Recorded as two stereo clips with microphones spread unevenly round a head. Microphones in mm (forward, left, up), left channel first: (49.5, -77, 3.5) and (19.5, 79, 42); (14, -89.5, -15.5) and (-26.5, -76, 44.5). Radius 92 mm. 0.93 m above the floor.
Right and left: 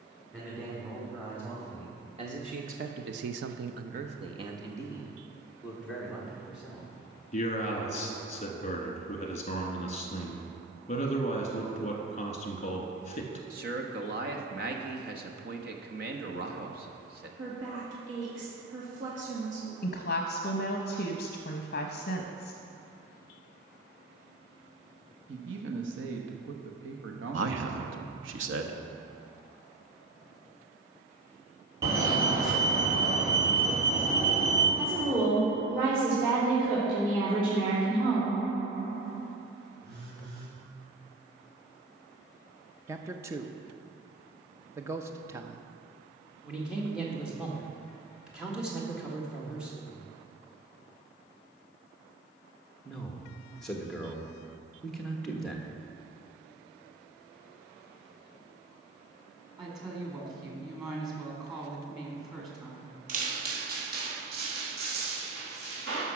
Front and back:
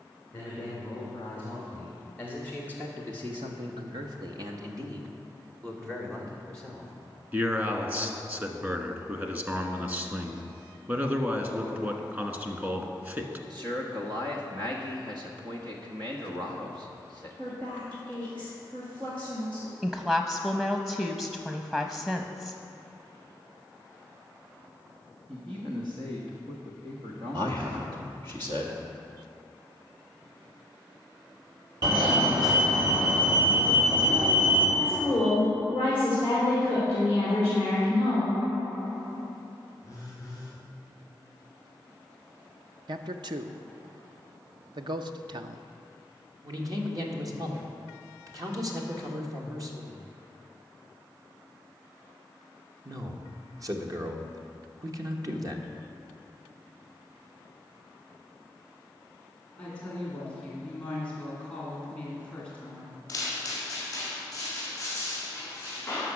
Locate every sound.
0.3 s a man speaking: 30° left, 2.5 m; by 6.9 s 170° right, 3 m
7.3 s a man speaking: 120° right, 1.5 m
13.5 s a man speaking: 145° left, 1.1 m
17.4 s a woman speaking: 120° left, 1.8 m
19.8 s a woman speaking: 100° right, 0.7 m
25.3 s a man speaking: 115° left, 1.1 m
27.3 s a man speaking: 110° left, 1.2 m
31.8 s a fire alarm: straight behind, 2.5 m
34.8 s a woman speaking: 70° left, 3 m
39.8 s a phone buzzing: 85° left, 4.5 m
42.9 s a man speaking: 175° right, 0.6 m
46.4 s a man speaking: 170° right, 1.5 m
52.9 s a man speaking: 160° right, 1.1 m
59.6 s a woman speaking: 35° left, 2.5 m
63.1 s footsteps: 95° left, 1.7 m; by 66.1 s 85° left, 4.5 m